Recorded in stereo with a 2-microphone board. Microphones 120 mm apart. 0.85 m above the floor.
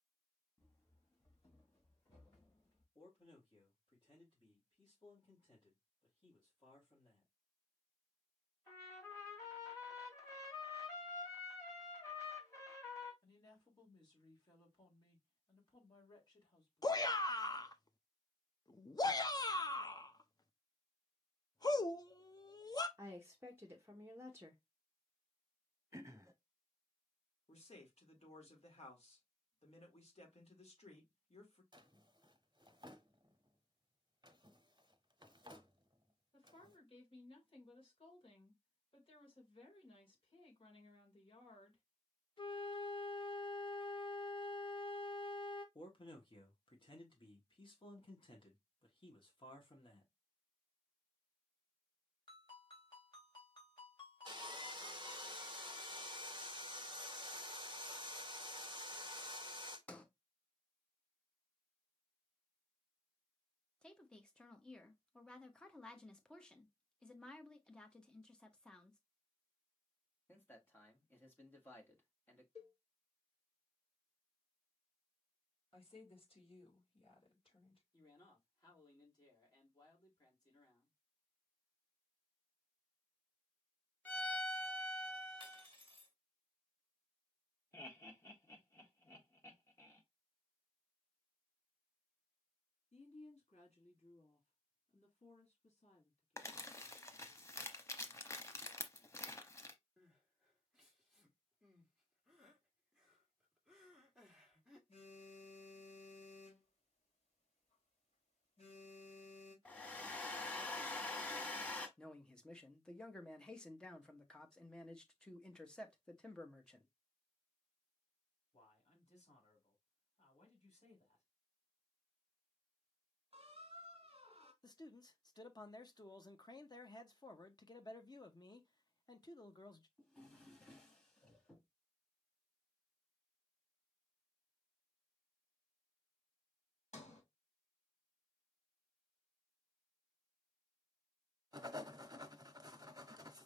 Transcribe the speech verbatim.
Poor Pinocchio pretended to be peaceful and contented, but he was far from that. An ineffable misery fell upon me and upon my wretched husband. Hoo-yah! Hoo-yah! Hoo-yah! I expected it from your letter. We're safe to the doors of the house. The minute we step into the street, you're free. The farmer gave me nothing but a scolding, but there was a very nice pig running around the yard. Poor Pinocchio pretended to be peaceful and contented, but he was far from that. Tape of the external ear, or rather cartilaginous portion, is admirably adapted to intercept sounds. Since that time, it has been divided, and a... I say this to you, he added, turning to... He ran off, howling in terror and wildly prancing around. The Indians gradually drew off, and the forest was silent again. Knowing his mission, the younger man hastened down from the copse and managed to intercept the timber merchant. Why, I'm dishonorable. Ah, why did you say that? The students stood upon their stools and craned their heads forward to get a better view of me, and two little girls...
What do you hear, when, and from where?
0.6 s running footsteps: 20° left (ahead or behind), 3 m; by 2.9 s 40° left (ahead or behind), 4 m
3.0 s a man speaking: 45° left (ahead or behind), 3.5 m
8.7 s a trumpet: 25° left (ahead or behind), 2.5 m
13.2 s a woman speaking: 40° left (ahead or behind), 3 m
16.8 s a shout: 35° left (ahead or behind), 0.6 m
23.0 s a woman speaking: 20° right (ahead or behind), 0.9 m
25.9 s throat clearing: 25° right (ahead or behind), 0.7 m
27.5 s a man speaking: 65° left (ahead or behind), 2 m
31.7 s a drawer: 40° right (ahead or behind), 0.7 m
36.3 s a woman speaking: 50° left (ahead or behind), 2.5 m
42.4 s a flute: 45° left (ahead or behind), 0.7 m
45.8 s a man speaking: 45° left (ahead or behind), 1.5 m
52.3 s a ringtone: 40° left (ahead or behind), 3 m
54.3 s sawing: 40° right (ahead or behind), 0.9 m
59.9 s a sliding door: 10° left (ahead or behind), 0.7 m
63.8 s a woman speaking: 10° left (ahead or behind), 1.1 m
70.3 s a man speaking: 15° left (ahead or behind), 1.8 m
72.5 s a cowbell: 60° left (ahead or behind), 2.5 m
75.7 s a woman speaking: 50° left (ahead or behind), 2.5 m
77.9 s a man speaking: 35° left (ahead or behind), 3 m
84.0 s a violin: 15° left (ahead or behind), 0.8 m
85.4 s cutlery clinking: 45° right (ahead or behind), 1.5 m
87.7 s laughter: 25° left (ahead or behind), 1.7 m
92.9 s a woman speaking: 70° left (ahead or behind), 2 m
96.4 s crumpling: 25° left (ahead or behind), 0.8 m
100.0 s crying: 5° right (ahead or behind), 1.6 m
104.9 s a phone buzzing: 60° left (ahead or behind), 4 m
109.7 s a hair dryer: 10° left (ahead or behind), 1.0 m
112.0 s a man speaking: 10° left (ahead or behind), 1.0 m
118.5 s a man speaking: 70° left (ahead or behind), 3 m
123.3 s a squeak: 55° right (ahead or behind), 1.1 m
124.6 s a man speaking: 35° left (ahead or behind), 0.8 m
130.0 s a drawer: 10° left (ahead or behind), 2.5 m
136.9 s a sliding door: 75° left (ahead or behind), 2.5 m
141.5 s writing: 35° right (ahead or behind), 0.6 m